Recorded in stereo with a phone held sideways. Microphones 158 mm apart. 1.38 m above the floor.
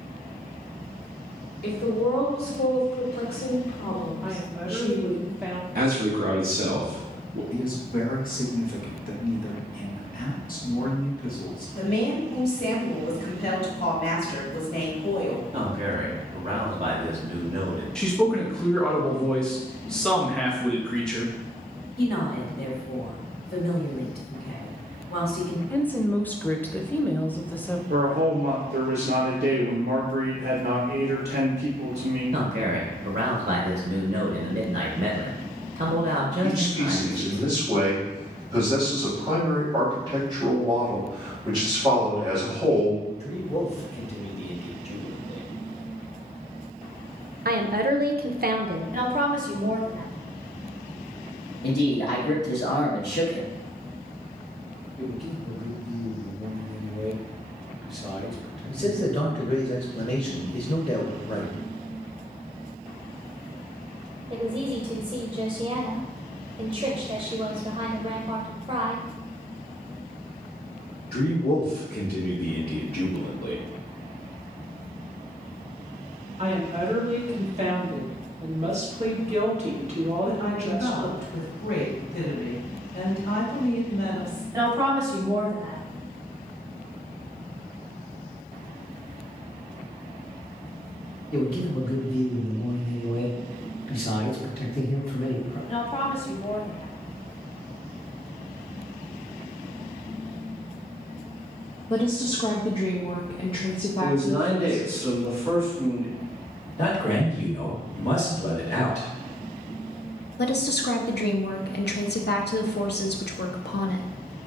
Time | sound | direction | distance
1.6 | a woman speaking | 70° left (ahead or behind) | 1.4 m
4.2 | a woman speaking | 10° right (ahead or behind) | 0.6 m
5.8 | a man speaking | 60° right (ahead or behind) | 0.7 m
7.5 | a man speaking | 60° left (ahead or behind) | 1.2 m
11.8 | a woman speaking | 55° left (ahead or behind) | 1.3 m
15.5 | a man speaking | 45° right (ahead or behind) | 0.9 m
17.9 | a man speaking | 5° left (ahead or behind) | 0.6 m
22.0 | a woman speaking | 70° left (ahead or behind) | 1.5 m
25.7 | a woman speaking | 10° left (ahead or behind) | 0.5 m
27.9 | a man speaking | 80° right | 0.6 m
32.3 | a man speaking | 75° right (ahead or behind) | 0.7 m
36.4 | a man speaking | 25° right (ahead or behind) | 1.8 m
43.2 | a man speaking | 40° left (ahead or behind) | 0.9 m
47.5 | a woman speaking | 65° right (ahead or behind) | 0.5 m
48.9 | a woman speaking | 55° right (ahead or behind) | 0.9 m
51.6 | a man speaking | 85° left | 0.8 m
55.0 | a man speaking | centre (ahead or behind) | 1.2 m
58.7 | a man speaking | 35° left (ahead or behind) | 0.7 m
64.3 | a woman speaking | 40° right (ahead or behind) | 0.6 m
71.1 | a man speaking | 65° left (ahead or behind) | 0.9 m
76.4 | a woman speaking | 40° right (ahead or behind) | 1.2 m
80.2 | a woman speaking | 70° left (ahead or behind) | 1.5 m
84.5 | a woman speaking | 20° right (ahead or behind) | 1.4 m
91.3 | a man speaking | 60° left (ahead or behind) | 1.8 m
95.7 | a woman speaking | 35° left (ahead or behind) | 0.9 m
101.9 | a woman speaking | 35° left (ahead or behind) | 0.5 m
104.0 | a man speaking | 15° right (ahead or behind) | 1.5 m
106.8 | a man speaking | 45° left (ahead or behind) | 1.7 m
110.4 | a woman speaking | 85° left | 0.6 m